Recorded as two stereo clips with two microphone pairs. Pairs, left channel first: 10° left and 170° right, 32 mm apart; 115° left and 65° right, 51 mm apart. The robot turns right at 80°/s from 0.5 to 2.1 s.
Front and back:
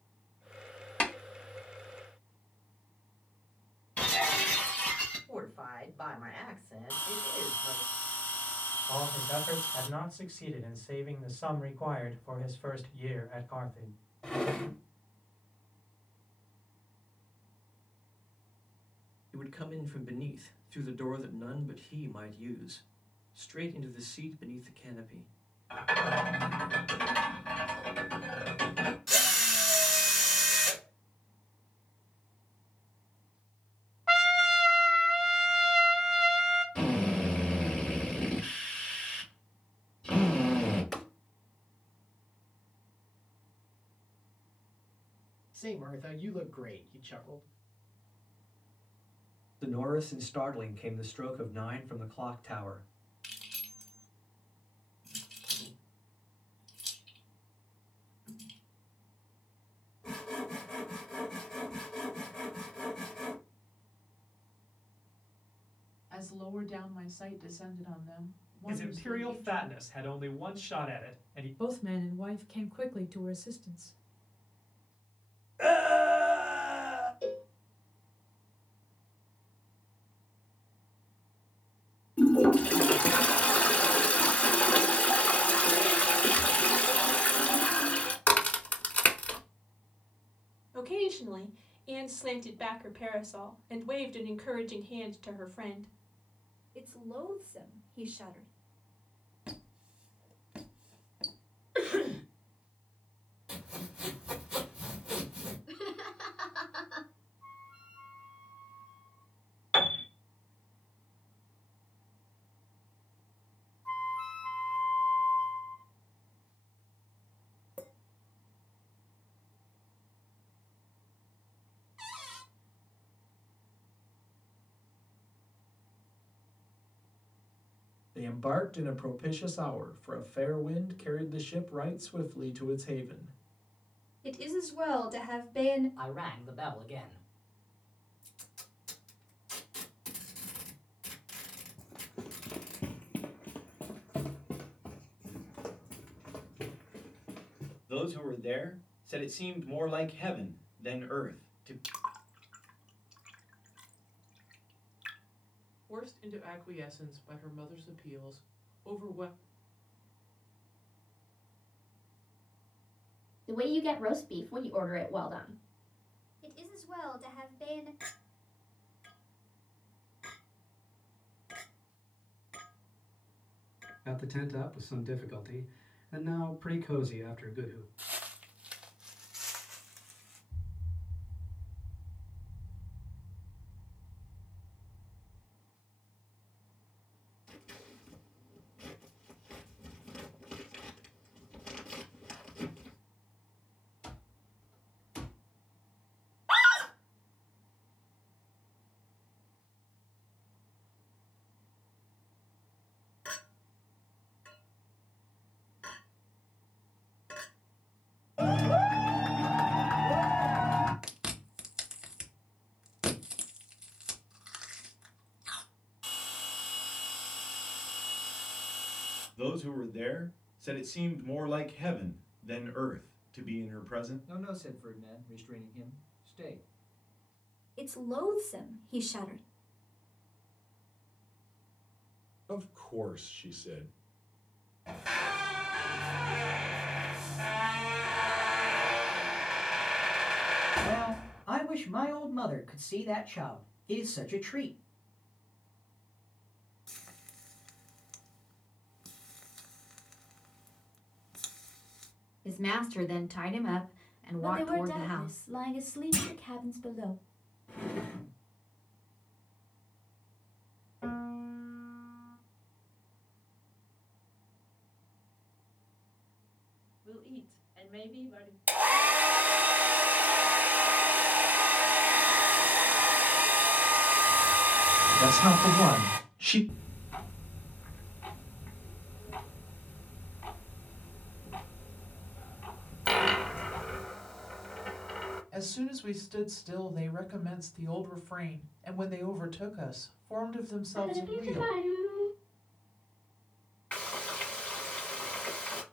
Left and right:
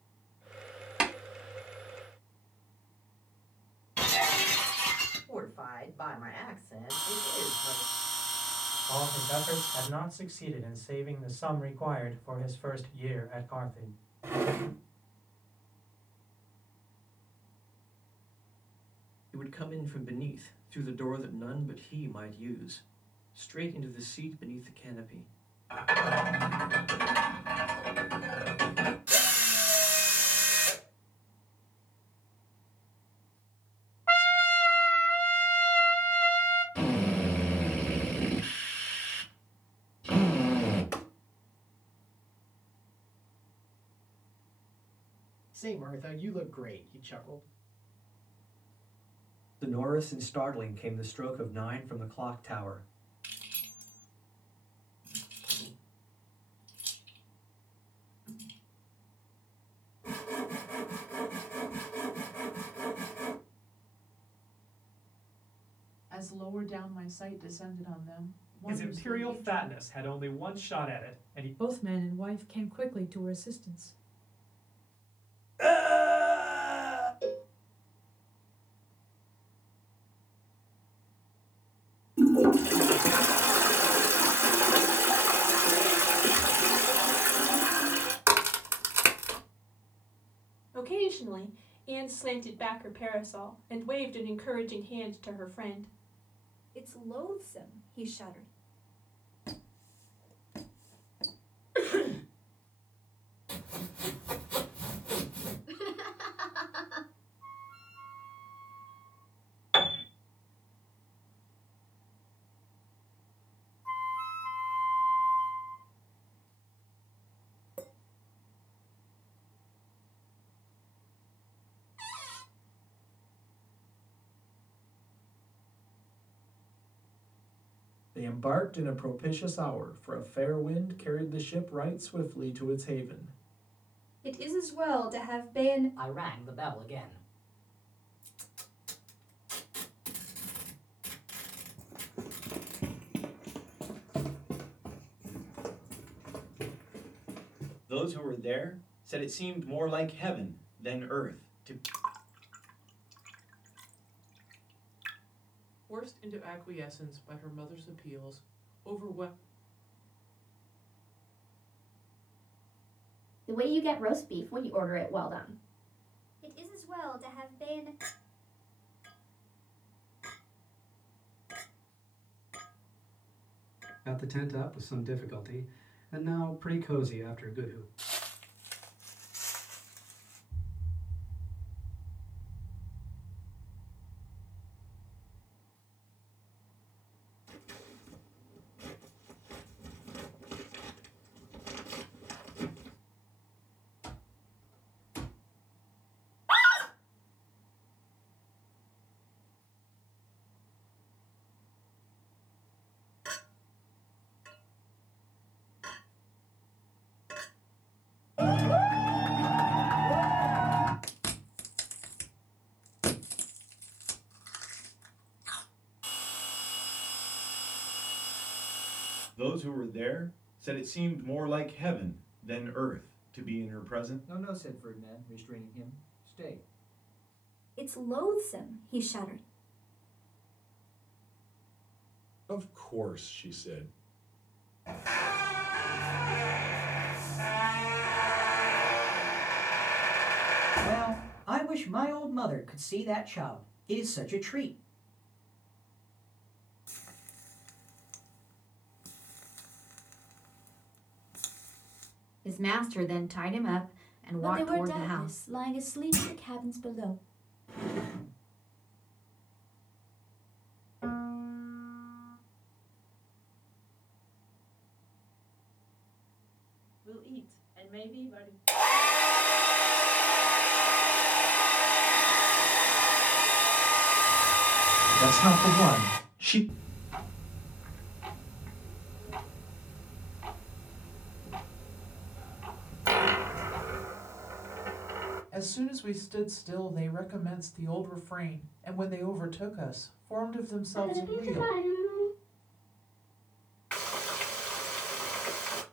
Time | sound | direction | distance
1.0 | tapping | 5° right | 0.9 m
4.0 | breaking glass | 55° left | 1.9 m
5.3 | a woman speaking | 90° left | 1.7 m
6.9 | a bell | 30° left | 0.7 m
8.9 | a man speaking | 40° left | 1.6 m
14.2 | a drawer | 55° right | 0.8 m
19.3 | a man speaking | 110° left | 0.9 m
25.7 | a rattle | 65° left | 2 m
29.1 | a drill | 85° right | 1.1 m
34.1 | a trumpet | 105° left | 0.5 m
36.8 | a drill | 60° left | 1.7 m
40.9 | tapping | 90° left | 2.5 m
45.5 | a man speaking | 60° left | 2.5 m
49.6 | a man speaking | 65° left | 1.7 m
53.2 | keys jangling | 80° right | 1.0 m
60.0 | sawing | 75° left | 1.3 m
66.1 | a woman speaking | 70° left | 1.9 m
68.7 | a man speaking | 90° left | 1.9 m
71.6 | a woman speaking | 110° right | 0.8 m
75.6 | a shout | 165° right | 1.2 m
77.2 | a cowbell | 65° left | 2.5 m
82.2 | a toilet flushing | 25° right | 0.7 m
88.3 | a crack | 30° right | 0.7 m
90.7 | a woman speaking | 120° left | 1.2 m
96.8 | a woman speaking | 175° right | 1.0 m
99.5 | a squeak | 130° left | 0.7 m
101.8 | a cough | 125° left | 1.2 m
103.5 | sawing | 125° left | 1.5 m
105.7 | laughter | 65° left | 1.2 m
107.4 | a flute | 145° right | 1.5 m
109.7 | a piano | 60° left | 1.9 m
113.8 | a flute | 65° left | 1.3 m
117.8 | a clink | 15° right | 0.6 m
122.0 | a cupboard door | 120° left | 1.6 m
128.2 | a man speaking | 75° left | 1.3 m
134.2 | a woman speaking | 65° right | 1.1 m
136.0 | a man speaking | 95° left | 1.8 m
138.2 | tape being pulled | 75° left | 1.7 m
141.8 | running footsteps | 60° right | 0.8 m
147.9 | a man speaking | 50° left | 1.3 m
151.8 | a splash | 135° right | 0.6 m
155.9 | a woman speaking | 140° right | 1.0 m
163.5 | a woman speaking | 75° left | 2.5 m
166.4 | a woman speaking | 30° right | 1.2 m
168.0 | a clink | 80° left | 1.6 m
174.1 | a man speaking | 55° left | 2.5 m
178.0 | footsteps | 170° right | 0.6 m
180.5 | an explosion | 125° right | 0.7 m
187.5 | scissors | 75° left | 2 m
194.0 | an alarm clock | 70° left | 2.5 m
196.5 | a scream | 135° left | 1.0 m
203.2 | a clink | 45° left | 1.2 m
208.4 | a clap | 70° left | 1.7 m
211.0 | chewing | 120° left | 0.7 m
216.0 | a bell | 100° left | 1.1 m
219.4 | a man speaking | 80° right | 1.5 m
224.3 | a man speaking | 110° left | 1.6 m
227.8 | a woman speaking | 100° left | 1.1 m
232.5 | a man speaking | 160° right | 0.9 m
234.9 | a squeak | 110° left | 0.7 m
240.8 | a man speaking | 15° left | 1.4 m
246.9 | frying | 85° left | 0.5 m
252.4 | a woman speaking | 5° right | 1.0 m
254.4 | a woman speaking | 40° left | 1.8 m
256.1 | a clunk | 85° left | 2 m
257.7 | a drawer | 45° left | 1.4 m
261.0 | a piano | 55° left | 1.8 m
267.0 | a woman speaking | 80° left | 2.5 m
268.7 | a hair dryer | 175° left | 0.5 m
275.2 | a man speaking | 70° left | 1.7 m
276.7 | ticking | 5° left | 0.7 m
283.1 | a dropped coin | 70° right | 0.6 m
285.5 | a woman speaking | 85° left | 2 m
290.9 | singing | 130° left | 0.6 m
293.9 | frying | 55° left | 1.4 m